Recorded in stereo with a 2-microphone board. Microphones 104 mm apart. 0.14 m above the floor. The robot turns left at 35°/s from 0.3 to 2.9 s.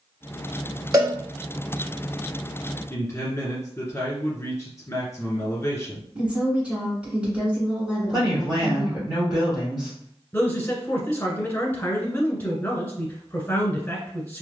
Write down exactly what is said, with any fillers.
In ten minutes, the tide would reach its maximum elevation. And so we jogged into dozy little Lebanon Plenty of for half an land, but hour. no buildings. Those who set forth this argument are entirely willing to acknowledge the profound effect which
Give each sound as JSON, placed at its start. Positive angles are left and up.
{"t": 0.9, "sound": "a cowbell", "side_deg": -35, "distance_m": 1.4}
{"t": 2.9, "sound": "a man speaking", "side_deg": 20, "distance_m": 1.6}
{"t": 6.2, "sound": "a woman speaking", "side_deg": -10, "distance_m": 1.8}
{"t": 8.1, "sound": "a woman speaking", "side_deg": -5, "distance_m": 1.6}
{"t": 10.3, "sound": "a man speaking", "side_deg": 15, "distance_m": 1.3}